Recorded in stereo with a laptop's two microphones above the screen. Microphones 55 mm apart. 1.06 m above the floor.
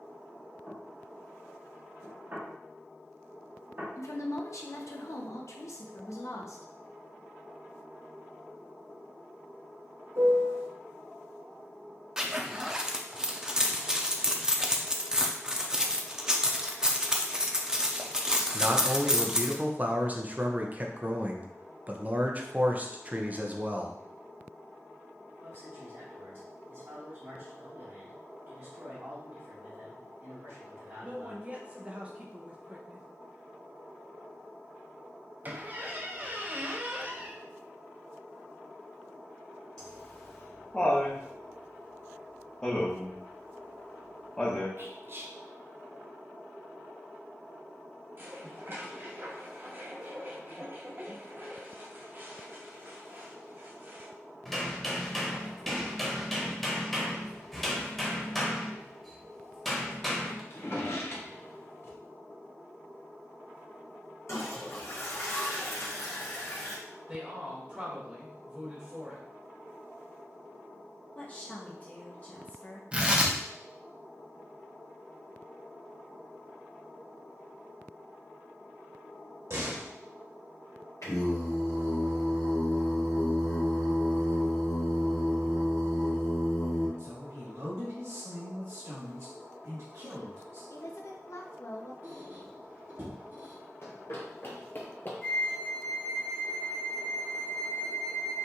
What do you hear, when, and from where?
0.7 s knocking: 40° right (ahead or behind), 1.7 m
4.0 s a woman speaking: 65° left (ahead or behind), 0.8 m
10.2 s a piano: 65° right (ahead or behind), 1.5 m
12.2 s a zipper: 10° right (ahead or behind), 0.5 m
18.5 s a man speaking: 30° right (ahead or behind), 0.5 m
25.4 s a man speaking: 45° right (ahead or behind), 2.5 m
31.0 s a woman speaking: 20° right (ahead or behind), 0.7 m
35.4 s a squeak: 35° right (ahead or behind), 0.7 m
39.8 s laughter: 15° left (ahead or behind), 1.0 m
44.8 s whispering: 45° right (ahead or behind), 0.7 m
48.2 s dishes clattering: 40° right (ahead or behind), 1.4 m
54.5 s hammering: 5° left (ahead or behind), 0.8 m
60.5 s a drawer: 50° left (ahead or behind), 1.2 m
64.3 s a toilet flushing: 65° left (ahead or behind), 1.4 m
67.1 s a man speaking: 25° right (ahead or behind), 1.4 m
71.2 s a woman speaking: 30° left (ahead or behind), 0.7 m
72.9 s tearing paper: 20° right (ahead or behind), 0.9 m
79.5 s a door slam: 55° right (ahead or behind), 1.4 m
81.0 s singing: 65° left (ahead or behind), 1.8 m
87.0 s a woman speaking: 70° right (ahead or behind), 1.7 m
90.7 s a woman speaking: 60° left (ahead or behind), 0.7 m
92.0 s a squeak: 40° right (ahead or behind), 1.7 m
93.8 s running footsteps: 55° left (ahead or behind), 1.6 m; by 95.1 s 35° left (ahead or behind), 1.2 m
95.2 s a flute: 15° left (ahead or behind), 1.7 m